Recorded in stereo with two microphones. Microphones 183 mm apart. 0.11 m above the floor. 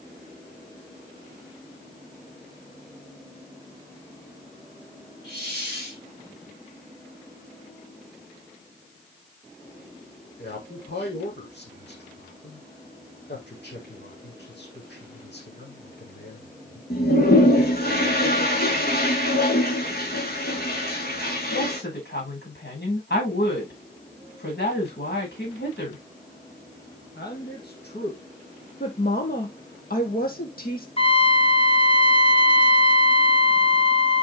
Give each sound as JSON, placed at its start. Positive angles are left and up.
{"t": 5.2, "sound": "a hiss", "side_deg": 80, "distance_m": 8.0}
{"t": 10.4, "sound": "a man speaking", "side_deg": 75, "distance_m": 5.5}
{"t": 16.9, "sound": "a toilet flushing", "side_deg": 60, "distance_m": 8.5}
{"t": 21.5, "sound": "a woman speaking", "side_deg": 75, "distance_m": 8.0}
{"t": 27.1, "sound": "a man speaking", "side_deg": 70, "distance_m": 3.5}
{"t": 28.8, "sound": "a woman speaking", "side_deg": 60, "distance_m": 3.5}
{"t": 31.0, "sound": "a trumpet", "side_deg": 35, "distance_m": 1.0}